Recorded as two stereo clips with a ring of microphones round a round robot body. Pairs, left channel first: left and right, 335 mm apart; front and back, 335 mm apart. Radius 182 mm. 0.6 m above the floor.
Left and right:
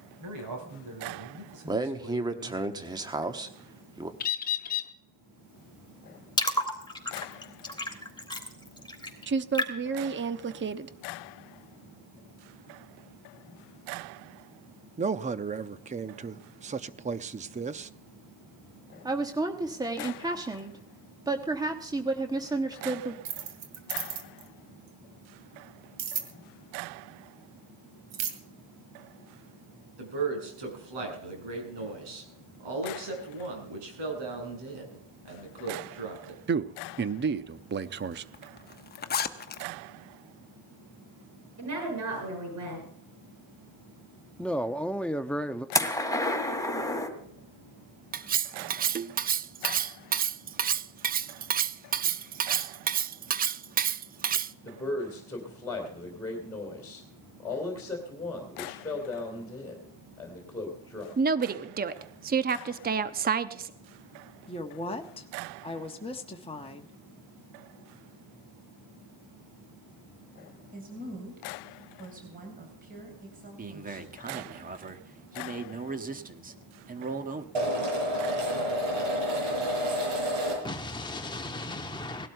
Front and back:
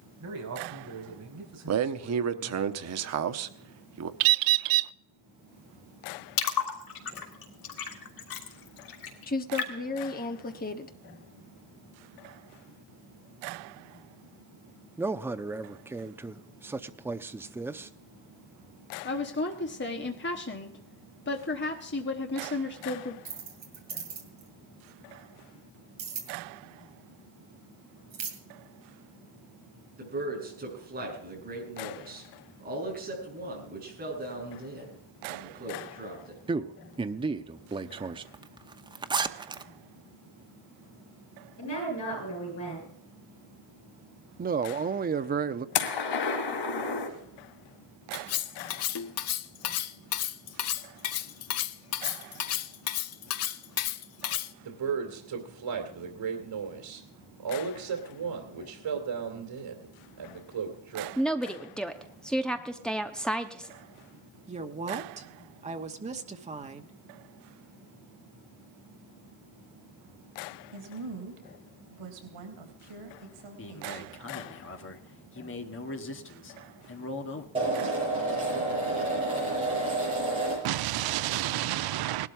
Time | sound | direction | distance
0.2 | a man speaking | 130° right | 4.5 m
1.7 | a man speaking | 165° right | 1.0 m
4.2 | a bird | 155° left | 0.5 m
6.4 | a splash | 15° left | 3 m
9.3 | a woman speaking | 50° right | 1.0 m
15.0 | a man speaking | 105° right | 0.6 m
19.1 | a woman speaking | 20° right | 1.2 m
23.2 | keys jangling | 115° right | 2.5 m
30.0 | a man speaking | 115° right | 6 m
36.5 | a man speaking | 115° right | 0.6 m
38.3 | a zipper | 115° left | 0.9 m
41.6 | a woman speaking | 55° right | 8 m
44.4 | a man speaking | 175° left | 0.6 m
45.8 | a gunshot | 10° left | 2.5 m
48.1 | cutlery clinking | 30° right | 0.6 m
54.6 | a man speaking | 175° left | 2.5 m
61.2 | a woman speaking | 85° right | 0.7 m
64.5 | a woman speaking | 140° left | 1.1 m
70.7 | a woman speaking | 160° right | 3.5 m
73.6 | a man speaking | 35° right | 1.5 m
77.5 | a drill | 105° right | 9 m
80.7 | an explosion | 170° left | 0.6 m